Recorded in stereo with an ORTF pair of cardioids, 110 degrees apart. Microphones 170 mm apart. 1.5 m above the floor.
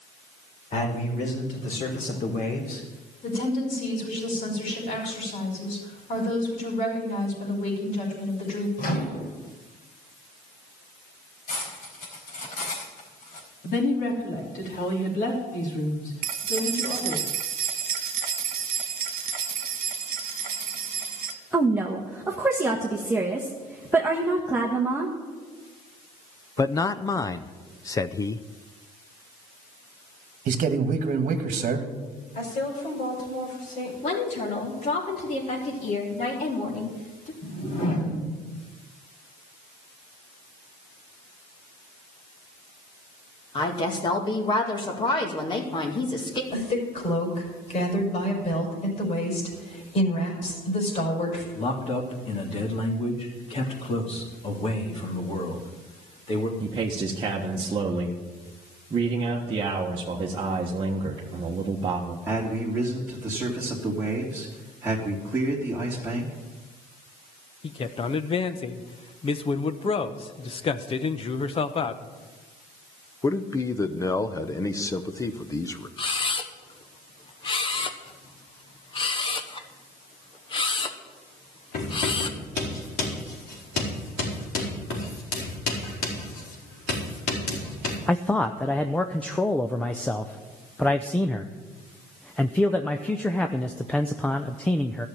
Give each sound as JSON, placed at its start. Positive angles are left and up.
{"t": 0.7, "sound": "a man speaking", "azimuth_deg": 45, "distance_m": 5.5}
{"t": 3.2, "sound": "a woman speaking", "azimuth_deg": 50, "distance_m": 5.5}
{"t": 8.8, "sound": "a microwave", "azimuth_deg": 60, "distance_m": 4.5}
{"t": 11.5, "sound": "cutlery clinking", "azimuth_deg": 55, "distance_m": 4.5}
{"t": 13.6, "sound": "a woman speaking", "azimuth_deg": 55, "distance_m": 4.0}
{"t": 16.2, "sound": "keys jangling", "azimuth_deg": -65, "distance_m": 1.6}
{"t": 21.5, "sound": "a woman speaking", "azimuth_deg": -10, "distance_m": 1.4}
{"t": 26.6, "sound": "a man speaking", "azimuth_deg": 20, "distance_m": 0.5}
{"t": 30.5, "sound": "a man speaking", "azimuth_deg": -55, "distance_m": 1.7}
{"t": 32.4, "sound": "a woman speaking", "azimuth_deg": 55, "distance_m": 5.0}
{"t": 34.0, "sound": "a woman speaking", "azimuth_deg": 45, "distance_m": 4.0}
{"t": 37.4, "sound": "a whoosh", "azimuth_deg": 50, "distance_m": 5.0}
{"t": 43.5, "sound": "a woman speaking", "azimuth_deg": 30, "distance_m": 2.0}
{"t": 46.5, "sound": "a woman speaking", "azimuth_deg": 40, "distance_m": 5.0}
{"t": 51.5, "sound": "a man speaking", "azimuth_deg": 35, "distance_m": 3.0}
{"t": 56.6, "sound": "a man speaking", "azimuth_deg": -30, "distance_m": 1.3}
{"t": 62.3, "sound": "a man speaking", "azimuth_deg": -15, "distance_m": 2.5}
{"t": 67.6, "sound": "a man speaking", "azimuth_deg": 35, "distance_m": 1.0}
{"t": 73.2, "sound": "a man speaking", "azimuth_deg": 20, "distance_m": 1.0}
{"t": 76.0, "sound": "a camera shutter", "azimuth_deg": 30, "distance_m": 1.1}
{"t": 81.7, "sound": "writing", "azimuth_deg": 70, "distance_m": 5.0}
{"t": 88.1, "sound": "a man speaking", "azimuth_deg": 10, "distance_m": 0.6}